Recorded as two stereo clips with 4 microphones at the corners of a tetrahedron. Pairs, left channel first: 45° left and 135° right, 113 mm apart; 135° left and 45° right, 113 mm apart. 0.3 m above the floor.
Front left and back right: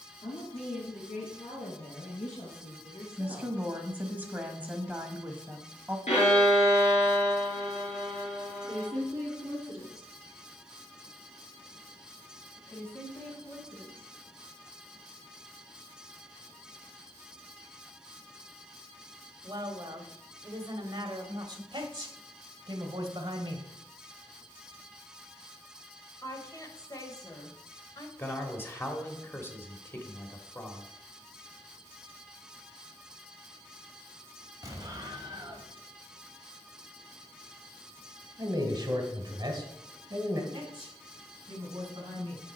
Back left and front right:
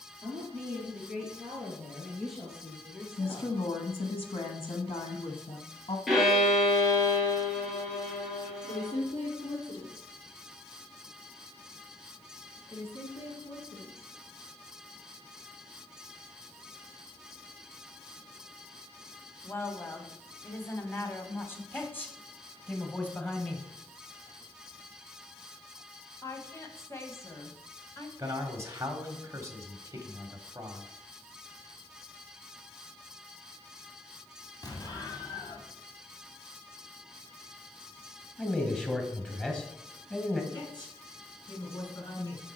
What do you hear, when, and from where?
0.2 s a woman speaking: 25° left, 4.5 m; by 3.5 s 55° left, 4 m
3.2 s a woman speaking: 150° left, 1.6 m
6.1 s a violin: 45° left, 5.5 m
8.6 s a woman speaking: 155° left, 5 m
12.7 s a woman speaking: 125° left, 2.5 m
19.4 s a woman speaking: 165° right, 1.4 m
21.7 s a man speaking: 160° right, 1.8 m
26.2 s a woman speaking: 85° left, 1.6 m
28.2 s a man speaking: 10° right, 1.4 m
34.6 s an explosion: 175° left, 1.4 m
38.4 s a man speaking: 150° right, 1.7 m
40.5 s a man speaking: straight behind, 3.5 m